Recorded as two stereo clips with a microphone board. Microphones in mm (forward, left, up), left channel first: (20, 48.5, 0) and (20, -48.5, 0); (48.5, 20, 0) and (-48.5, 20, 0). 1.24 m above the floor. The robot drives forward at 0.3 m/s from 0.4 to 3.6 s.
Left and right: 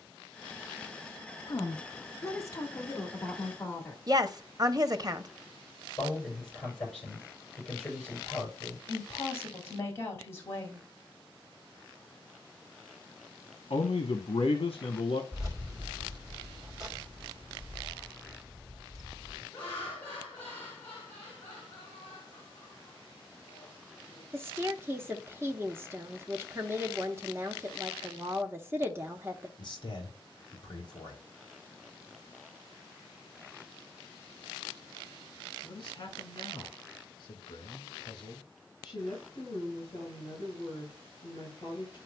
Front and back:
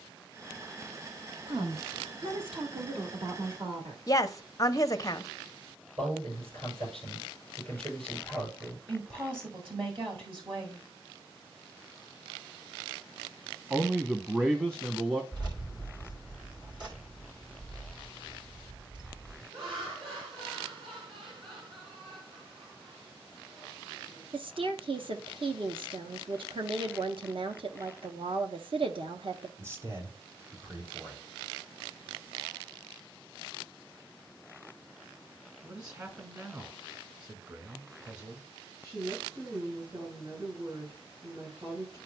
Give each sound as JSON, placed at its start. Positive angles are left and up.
{"t": 1.5, "sound": "a woman speaking", "azimuth_deg": 140, "distance_m": 1.0}
{"t": 4.1, "sound": "a woman speaking", "azimuth_deg": -45, "distance_m": 0.6}
{"t": 6.0, "sound": "a man speaking", "azimuth_deg": 165, "distance_m": 6.0}
{"t": 8.9, "sound": "a woman speaking", "azimuth_deg": 155, "distance_m": 2.5}
{"t": 13.7, "sound": "a man speaking", "azimuth_deg": 115, "distance_m": 0.8}
{"t": 15.3, "sound": "keys jangling", "azimuth_deg": -140, "distance_m": 3.0}
{"t": 19.5, "sound": "laughter", "azimuth_deg": 155, "distance_m": 5.0}
{"t": 24.3, "sound": "a woman speaking", "azimuth_deg": -155, "distance_m": 0.9}
{"t": 29.6, "sound": "a man speaking", "azimuth_deg": 125, "distance_m": 3.0}
{"t": 35.6, "sound": "a man speaking", "azimuth_deg": 130, "distance_m": 2.0}
{"t": 38.8, "sound": "a woman speaking", "azimuth_deg": 135, "distance_m": 5.0}